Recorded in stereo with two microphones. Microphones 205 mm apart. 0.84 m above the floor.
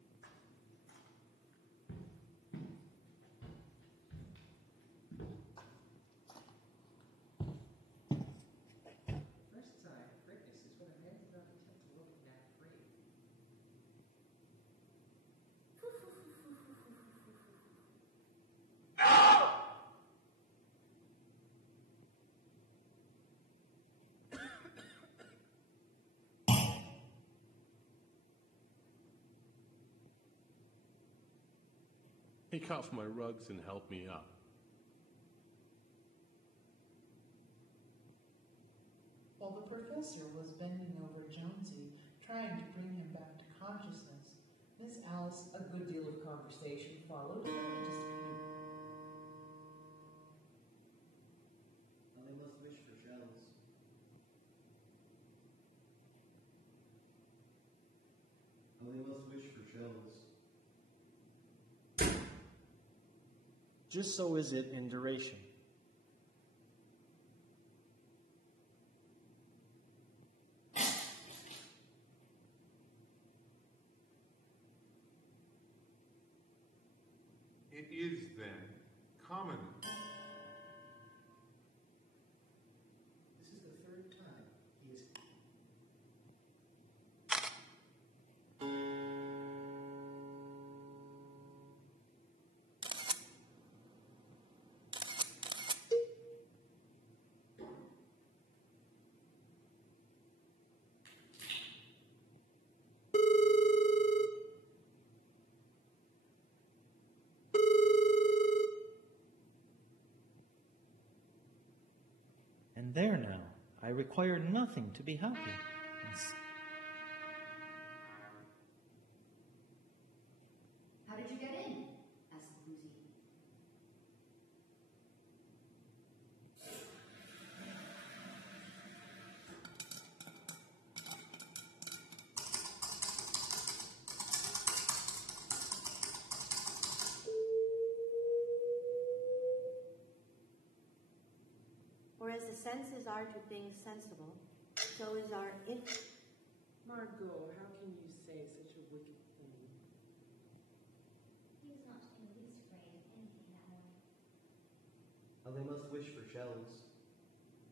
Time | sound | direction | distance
0.2 | footsteps | 60° left (ahead or behind) | 3 m
5.6 | footsteps | 25° left (ahead or behind) | 2 m
9.4 | a man speaking | 75° left (ahead or behind) | 7.5 m
15.8 | laughter | 15° right (ahead or behind) | 3 m
19.0 | a scream | 50° left (ahead or behind) | 1.4 m
24.3 | a cough | 5° right (ahead or behind) | 2.0 m
26.5 | a clunk | 35° left (ahead or behind) | 1.2 m
32.5 | a man speaking | 5° left (ahead or behind) | 0.8 m
39.4 | a woman speaking | 30° right (ahead or behind) | 3.5 m
45.5 | a woman speaking | 30° left (ahead or behind) | 4 m
47.5 | a guitar | 45° right (ahead or behind) | 1.2 m
52.1 | a man speaking | 45° right (ahead or behind) | 9.5 m
58.8 | a man speaking | 75° right (ahead or behind) | 9 m
62.0 | a door slam | 50° right (ahead or behind) | 1.2 m
63.9 | a man speaking | 20° right (ahead or behind) | 0.8 m
70.8 | breaking glass | 35° left (ahead or behind) | 3.5 m
77.7 | a man speaking | centre (ahead or behind) | 2.5 m
79.8 | a bell | 50° right (ahead or behind) | 4.5 m
83.4 | a man speaking | 70° right (ahead or behind) | 4 m
85.2 | ticking | 60° right (ahead or behind) | 1.0 m
87.3 | a camera shutter | 5° right (ahead or behind) | 0.8 m
88.6 | a guitar | 30° right (ahead or behind) | 2.5 m
92.8 | a camera shutter | 25° right (ahead or behind) | 0.6 m
95.9 | a cowbell | 20° left (ahead or behind) | 0.8 m
97.6 | dishes clattering | 65° left (ahead or behind) | 7.5 m
101.0 | a pop | 80° right | 8.5 m
103.1 | a phone ringing | 35° left (ahead or behind) | 0.8 m
112.8 | a man speaking | 40° right (ahead or behind) | 0.6 m
115.3 | a trumpet | 5° left (ahead or behind) | 2 m
121.1 | a woman speaking | 45° left (ahead or behind) | 6.5 m
126.6 | a toilet flushing | 65° right (ahead or behind) | 4.5 m
129.6 | a pop | 25° right (ahead or behind) | 1.2 m
132.4 | typing on a keyboard | 15° right (ahead or behind) | 3 m
137.2 | an alarm | 35° left (ahead or behind) | 7 m
142.2 | a woman speaking | 10° left (ahead or behind) | 1.8 m
144.8 | ticking | 10° left (ahead or behind) | 1.3 m
146.8 | a woman speaking | 70° right (ahead or behind) | 2 m
151.6 | a woman speaking | 45° left (ahead or behind) | 6 m
155.4 | a man speaking | 10° right (ahead or behind) | 3 m